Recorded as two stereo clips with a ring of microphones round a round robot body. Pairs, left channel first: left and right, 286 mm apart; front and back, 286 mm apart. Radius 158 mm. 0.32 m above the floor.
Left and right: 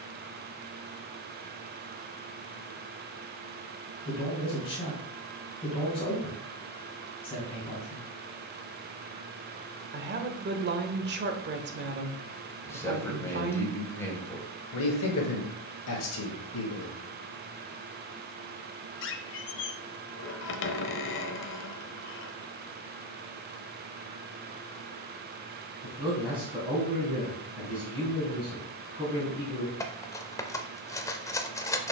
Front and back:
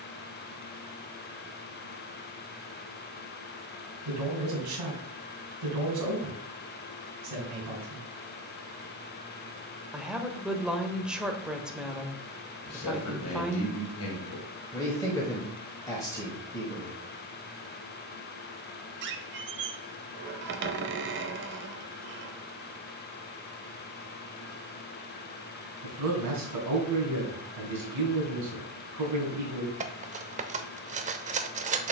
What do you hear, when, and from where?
4.0 s a man speaking: 160° left, 3 m
9.9 s a woman speaking: 95° right, 1.1 m
12.7 s a man speaking: 10° left, 2 m
14.7 s a man speaking: 75° left, 1.9 m
19.0 s a squeak: 135° left, 0.6 m
25.8 s a man speaking: 165° right, 2.5 m
29.8 s cutlery clinking: 155° left, 0.6 m